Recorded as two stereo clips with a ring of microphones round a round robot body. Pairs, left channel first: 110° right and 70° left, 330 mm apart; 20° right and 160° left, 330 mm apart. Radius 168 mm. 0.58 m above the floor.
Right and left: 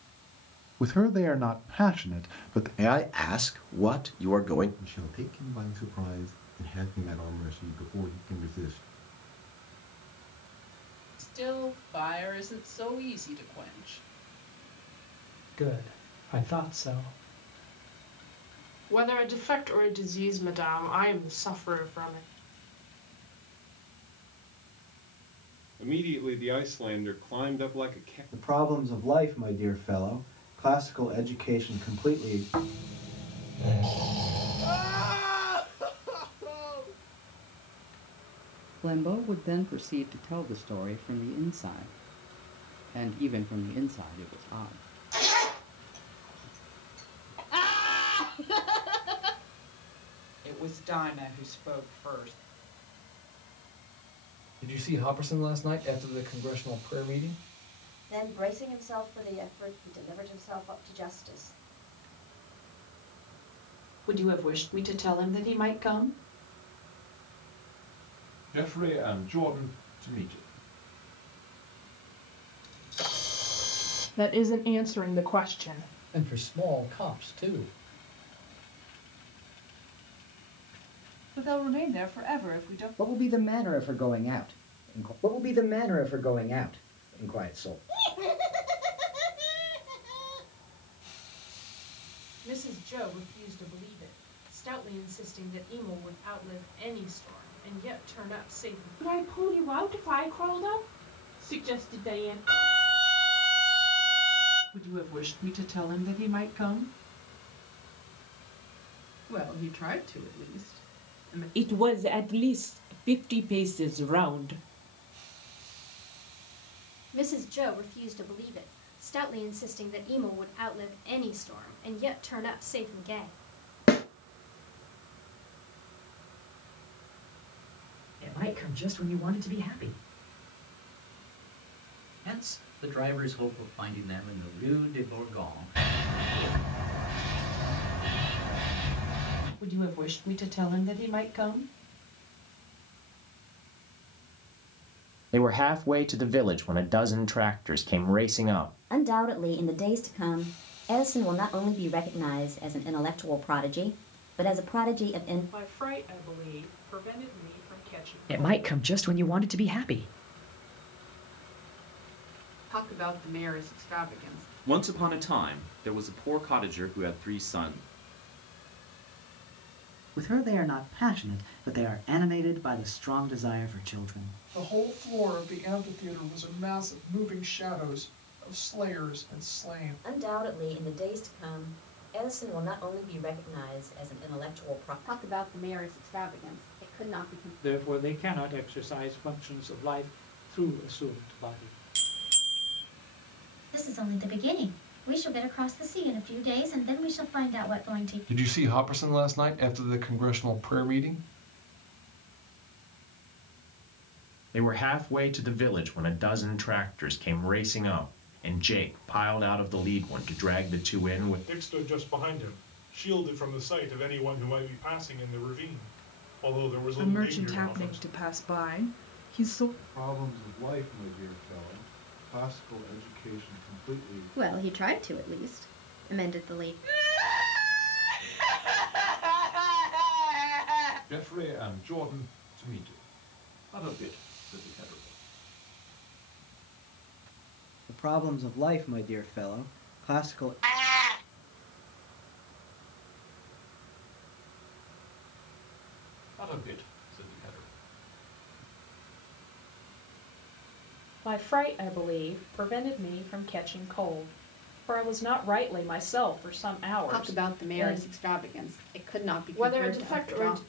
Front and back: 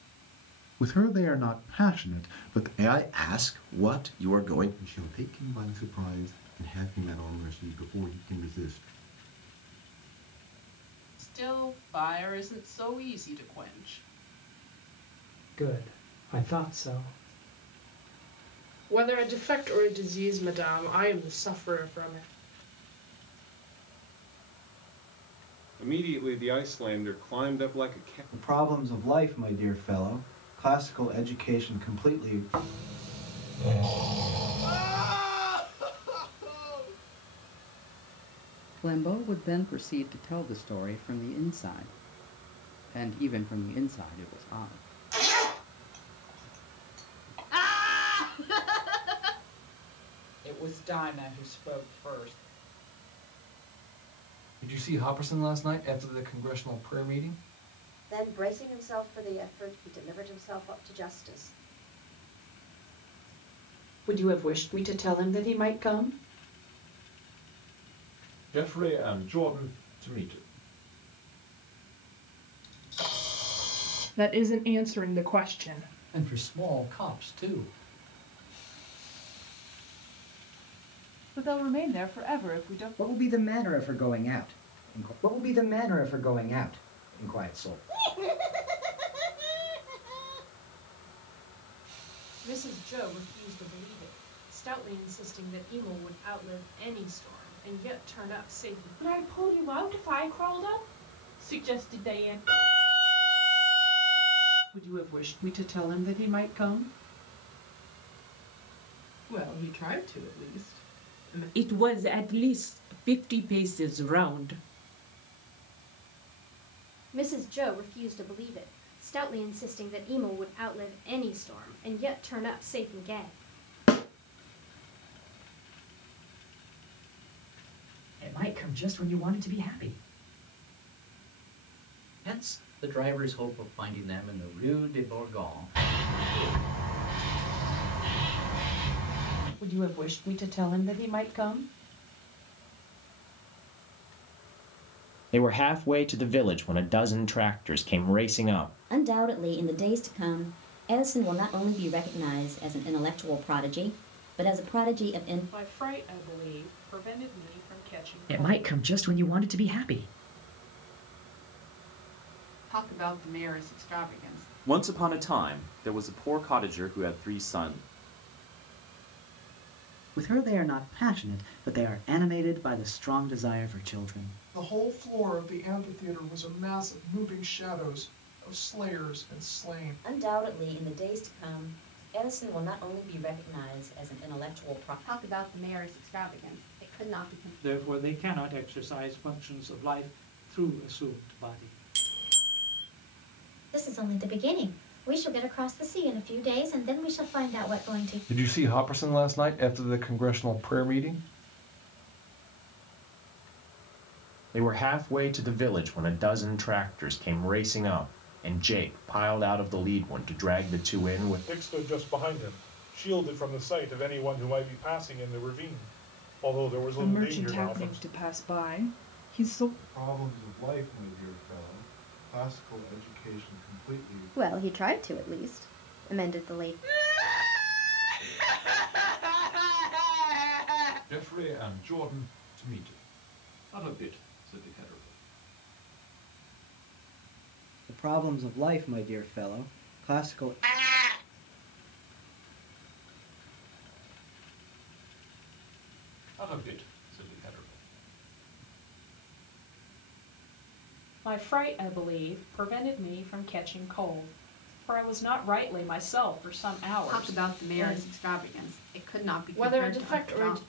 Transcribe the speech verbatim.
With her, they are not passionate, but may I ask what you are going? We shall take him by surprise and have him at our mercy before he can resist. Still, fire isn't so easy to quench. Good. I thought so. Whether a defect or a disease, madame, I am the sufferer from it. Immediately, the Icelander climbed up like a cat. The problems of life, my dear fellow. Classical education completely... Flambeau would then proceed to tell the story from the inside. And even from the inside, it was odd. It was Dinah who spoke first. Did you see Hopperson last night after the congressional prayer meeting? Then, bracing himself for the effort, he delivered himself up to justice. Would you have wished me to tell him that he might come? Jeffrey and Jordan to meet him. That isn't answering the question. And for small cops, too. But they'll remain there forever if we don't... What will be the manner of her going out? In... What will be the manner of her going out? Inquired Soul. Missus Joe refused to believe it, stoutly insisting that Emil would outlive any storm, and yet turn up safely. Would I pull you out if I crawled up? Suggested Diane. Would you have wished me to tell him that he might come? Well, he tried to, at least. And it was at least fifty paces round. Missus Joe refused to believe it, stoutly insisting that Emil would outlive any storm, and yet turn up safe and gay. It might come just when you wanted to be happy. Hence, the driver's hope of finding them in the Rue de Bourgogne. Would you have wished me to tell him that he might come? They were halfway to the village when a dozen tractors came racing up. Undoubtedly, in the days to come, Edison will not only be recognized as an intellectual prodigy, but as a prodigy of in... My fright, I believe, prevented me from catching... It cold. Might come just when you wanted to be happy. Talk about the mayor's extravagance. Once upon a time, there was a poor cottager who had three sons. With her, they are not passionate, but they are animated by the strong desire for children. The whole floor of the amphitheater was a mass of moving shadows of slayers and slain. Undoubtedly, in the days to come, Edison will not only be recognized as an intellectual prodigy. Talk about the mayor's extravagance. It could not be completed. Therefore, they cannot exercise functions of life through assumed body. This is only the beginning. We shall get across the sea in a few days, and then we shall find out what going to... Did you see Hopperson last night after the congressional prayer meeting? They were halfway to the village when a dozen tractors came racing up, and Jake piled out of the lead one to drag the two in with... Dick stood just behind him, shielded from the sight of anyone who might be passing in the ravine, although there was little danger. A merchant happening to pass by, he saw... Problems of life, my dear fellow. Classical education completely... Well, he tried to, at least, amended the lady. Jeffrey and Jordan to meet you. Not a bit, said the caterer. The problems of life, my dear fellow. Classical... Not a bit, said the caterer. My fright, I believe, prevented me from catching cold, for I was not rightly myself for some hours. Talk about the mayor's and extravagance. It could not be compared whether a defect to or a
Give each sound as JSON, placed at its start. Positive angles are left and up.
{"t": 0.8, "sound": "a man speaking", "azimuth_deg": -20, "distance_m": 0.7}
{"t": 2.8, "sound": "a man speaking", "azimuth_deg": 160, "distance_m": 0.8}
{"t": 4.8, "sound": "a man speaking", "azimuth_deg": 155, "distance_m": 3.0}
{"t": 11.2, "sound": "a woman speaking", "azimuth_deg": -45, "distance_m": 2.0}
{"t": 15.6, "sound": "a woman speaking", "azimuth_deg": -90, "distance_m": 1.8}
{"t": 18.9, "sound": "a woman speaking", "azimuth_deg": -140, "distance_m": 1.7}
{"t": 25.8, "sound": "a man speaking", "azimuth_deg": 120, "distance_m": 1.4}
{"t": 28.3, "sound": "a man speaking", "azimuth_deg": 145, "distance_m": 2.5}
{"t": 32.5, "sound": "snoring", "azimuth_deg": 115, "distance_m": 3.0}
{"t": 34.6, "sound": "crying", "azimuth_deg": -30, "distance_m": 1.2}
{"t": 38.8, "sound": "a man speaking", "azimuth_deg": 20, "distance_m": 0.7}
{"t": 45.1, "sound": "a zipper", "azimuth_deg": 145, "distance_m": 2.5}
{"t": 47.5, "sound": "laughter", "azimuth_deg": -45, "distance_m": 0.7}
{"t": 50.4, "sound": "a woman speaking", "azimuth_deg": -95, "distance_m": 2.0}
{"t": 54.6, "sound": "a man speaking", "azimuth_deg": 135, "distance_m": 2.5}
{"t": 58.1, "sound": "a woman speaking", "azimuth_deg": 140, "distance_m": 4.0}
{"t": 64.1, "sound": "a woman speaking", "azimuth_deg": -100, "distance_m": 2.0}
{"t": 68.5, "sound": "a man speaking", "azimuth_deg": 110, "distance_m": 2.5}
{"t": 72.6, "sound": "a camera shutter", "azimuth_deg": -50, "distance_m": 1.8}
{"t": 74.2, "sound": "a woman speaking", "azimuth_deg": -175, "distance_m": 0.9}
{"t": 76.1, "sound": "a man speaking", "azimuth_deg": 135, "distance_m": 3.0}
{"t": 81.4, "sound": "a woman speaking", "azimuth_deg": 75, "distance_m": 1.2}
{"t": 83.0, "sound": "a man speaking", "azimuth_deg": -50, "distance_m": 1.1}
{"t": 85.2, "sound": "a man speaking", "azimuth_deg": -60, "distance_m": 1.8}
{"t": 87.9, "sound": "laughter", "azimuth_deg": -120, "distance_m": 2.0}
{"t": 92.4, "sound": "a woman speaking", "azimuth_deg": 145, "distance_m": 3.5}
{"t": 99.0, "sound": "a woman speaking", "azimuth_deg": 150, "distance_m": 2.5}
{"t": 102.5, "sound": "a violin", "azimuth_deg": 95, "distance_m": 1.3}
{"t": 104.7, "sound": "a woman speaking", "azimuth_deg": 115, "distance_m": 3.0}
{"t": 109.3, "sound": "a woman speaking", "azimuth_deg": -55, "distance_m": 2.0}
{"t": 111.5, "sound": "a woman speaking", "azimuth_deg": 125, "distance_m": 1.0}
{"t": 117.1, "sound": "a woman speaking", "azimuth_deg": -115, "distance_m": 1.7}
{"t": 123.9, "sound": "a snare drum", "azimuth_deg": -60, "distance_m": 0.9}
{"t": 128.2, "sound": "a man speaking", "azimuth_deg": 120, "distance_m": 4.0}
{"t": 132.2, "sound": "a man speaking", "azimuth_deg": 110, "distance_m": 2.0}
{"t": 135.8, "sound": "a bird", "azimuth_deg": 130, "distance_m": 4.0}
{"t": 139.6, "sound": "a woman speaking", "azimuth_deg": -90, "distance_m": 2.0}
{"t": 145.3, "sound": "a man speaking", "azimuth_deg": 10, "distance_m": 0.6}
{"t": 148.9, "sound": "a woman speaking", "azimuth_deg": 175, "distance_m": 1.2}
{"t": 155.5, "sound": "a woman speaking", "azimuth_deg": 110, "distance_m": 3.0}
{"t": 158.3, "sound": "a man speaking", "azimuth_deg": 160, "distance_m": 0.7}
{"t": 162.7, "sound": "a woman speaking", "azimuth_deg": 110, "distance_m": 3.0}
{"t": 164.7, "sound": "a man speaking", "azimuth_deg": 85, "distance_m": 1.0}
{"t": 170.2, "sound": "a man speaking", "azimuth_deg": 110, "distance_m": 1.0}
{"t": 174.5, "sound": "a woman speaking", "azimuth_deg": 130, "distance_m": 4.0}
{"t": 180.0, "sound": "a woman speaking", "azimuth_deg": 155, "distance_m": 2.5}
{"t": 185.1, "sound": "a woman speaking", "azimuth_deg": 150, "distance_m": 1.7}
{"t": 187.6, "sound": "a man speaking", "azimuth_deg": -165, "distance_m": 1.6}
{"t": 191.9, "sound": "a bell", "azimuth_deg": 100, "distance_m": 2.5}
{"t": 193.7, "sound": "a woman speaking", "azimuth_deg": 120, "distance_m": 3.0}
{"t": 198.3, "sound": "a man speaking", "azimuth_deg": 60, "distance_m": 1.0}
{"t": 204.5, "sound": "a man speaking", "azimuth_deg": -130, "distance_m": 1.2}
{"t": 211.5, "sound": "a man speaking", "azimuth_deg": -100, "distance_m": 2.5}
{"t": 217.0, "sound": "a woman speaking", "azimuth_deg": -80, "distance_m": 0.9}
{"t": 219.8, "sound": "a man speaking", "azimuth_deg": 125, "distance_m": 4.0}
{"t": 224.4, "sound": "a woman speaking", "azimuth_deg": 80, "distance_m": 0.9}
{"t": 226.8, "sound": "crying", "azimuth_deg": 95, "distance_m": 0.8}
{"t": 231.1, "sound": "a man speaking", "azimuth_deg": 155, "distance_m": 3.5}
{"t": 233.7, "sound": "a man speaking", "azimuth_deg": 115, "distance_m": 3.5}
{"t": 237.9, "sound": "a man speaking", "azimuth_deg": -155, "distance_m": 0.9}
{"t": 240.6, "sound": "a cat meowing", "azimuth_deg": 95, "distance_m": 0.6}
{"t": 246.4, "sound": "a man speaking", "azimuth_deg": 170, "distance_m": 2.5}
{"t": 251.2, "sound": "a woman speaking", "azimuth_deg": -30, "distance_m": 1.6}
{"t": 257.1, "sound": "a woman speaking", "azimuth_deg": -50, "distance_m": 1.4}
{"t": 259.6, "sound": "a woman speaking", "azimuth_deg": 145, "distance_m": 3.0}